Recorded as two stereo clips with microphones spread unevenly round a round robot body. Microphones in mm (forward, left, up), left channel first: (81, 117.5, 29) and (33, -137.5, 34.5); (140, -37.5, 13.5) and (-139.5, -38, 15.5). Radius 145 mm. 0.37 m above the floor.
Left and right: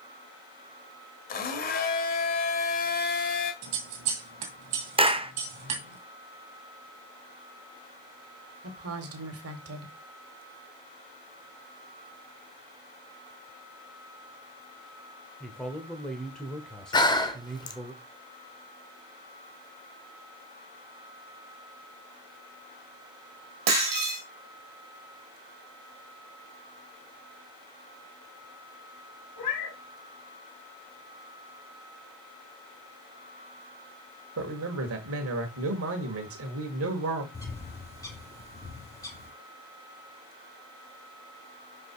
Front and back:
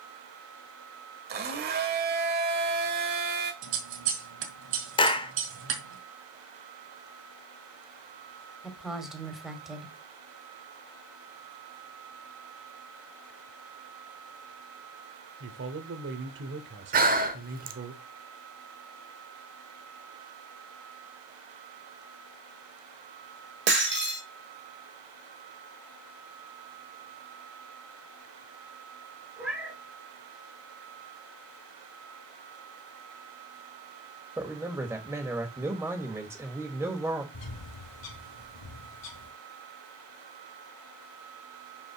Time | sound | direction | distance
1.3 | a blender | 130° left | 1.2 m
3.6 | scissors | 140° right | 2 m
5.0 | a clap | 50° right | 0.6 m
8.6 | a woman speaking | 90° right | 1.7 m
15.4 | a man speaking | 165° left | 1.1 m
16.9 | breathing | 145° left | 0.8 m
23.7 | breaking glass | 130° right | 1.7 m
29.4 | a cat meowing | 95° left | 3 m
34.4 | a man speaking | 100° right | 1.4 m
37.3 | a bird | straight ahead | 2.5 m